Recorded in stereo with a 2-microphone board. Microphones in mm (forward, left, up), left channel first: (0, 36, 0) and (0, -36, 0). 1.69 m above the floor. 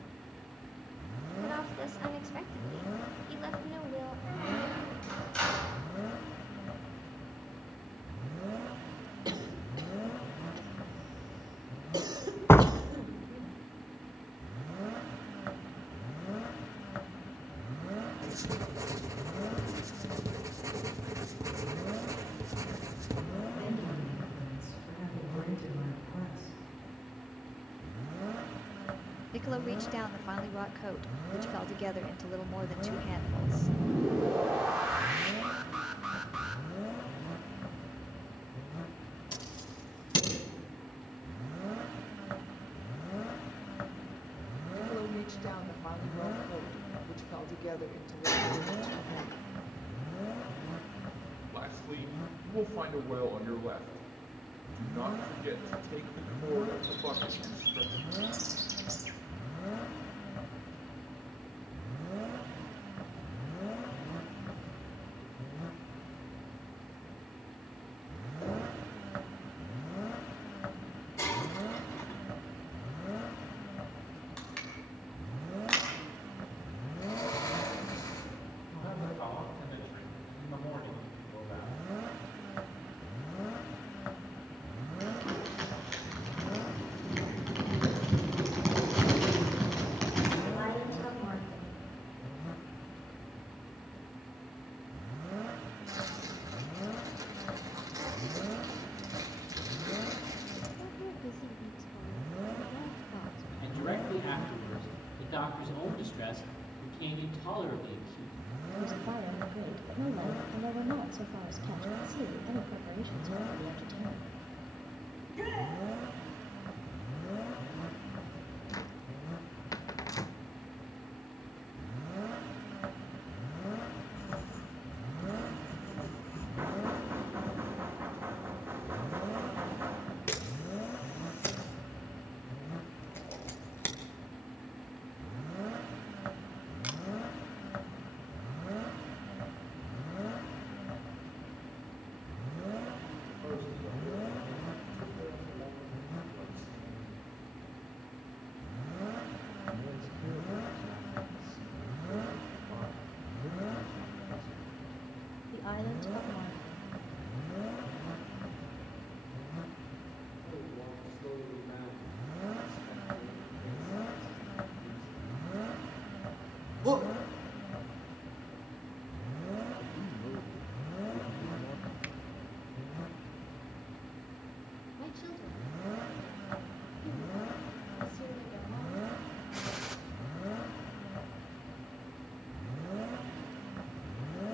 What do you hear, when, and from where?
1.4 s a woman speaking: 5° right (ahead or behind), 2 m
4.3 s a squeak: 15° left (ahead or behind), 7 m
9.2 s a cough: 70° right (ahead or behind), 2.5 m
12.5 s a door slam: 30° left (ahead or behind), 0.6 m
18.2 s writing: 50° right (ahead or behind), 1.3 m
23.3 s a woman speaking: 35° left (ahead or behind), 7 m
29.3 s a woman speaking: 5° left (ahead or behind), 0.6 m
32.7 s a whoosh: 5° right (ahead or behind), 6.5 m
35.4 s an alarm: 5° right (ahead or behind), 1.8 m
39.3 s scissors: 85° left, 9.5 m
44.7 s a woman speaking: 65° left (ahead or behind), 2.5 m
48.2 s breaking glass: 45° left (ahead or behind), 1.3 m
51.5 s a man speaking: 30° right (ahead or behind), 3 m
56.8 s a bird: 40° right (ahead or behind), 1.7 m
68.4 s knocking: 75° left (ahead or behind), 7.5 m
71.2 s breaking glass: 45° left (ahead or behind), 3 m
74.4 s crushing: 10° left (ahead or behind), 6 m
76.9 s a sliding door: 60° left (ahead or behind), 6 m
78.7 s a man speaking: 85° left, 9.5 m
85.0 s crumpling: 5° left (ahead or behind), 7 m
90.4 s a woman speaking: 35° left (ahead or behind), 7.5 m
95.9 s tearing paper: 50° right (ahead or behind), 4 m
100.8 s a woman speaking: 65° left (ahead or behind), 0.6 m
103.6 s a man speaking: 80° left, 4 m
108.7 s a woman speaking: 80° right, 2.5 m
115.2 s a shout: centre (ahead or behind), 4.5 m
118.7 s a cupboard door: 50° left (ahead or behind), 0.5 m
124.1 s writing: 35° left (ahead or behind), 3.5 m
126.6 s knocking: 30° right (ahead or behind), 2.5 m
130.3 s a camera shutter: 35° left (ahead or behind), 2 m
136.8 s a camera shutter: 20° right (ahead or behind), 1.1 m
143.3 s a man speaking: 30° right (ahead or behind), 6 m
149.7 s a man speaking: 65° right (ahead or behind), 1.7 m
155.5 s a woman speaking: 75° left (ahead or behind), 1.1 m
160.4 s a man speaking: 75° left (ahead or behind), 6 m
166.8 s a shout: 75° right (ahead or behind), 2.0 m
169.7 s a man speaking: 80° left, 0.6 m
172.0 s a finger snap: 20° right (ahead or behind), 0.6 m
174.9 s a woman speaking: 85° left, 4 m
179.5 s a gunshot: 5° right (ahead or behind), 2.0 m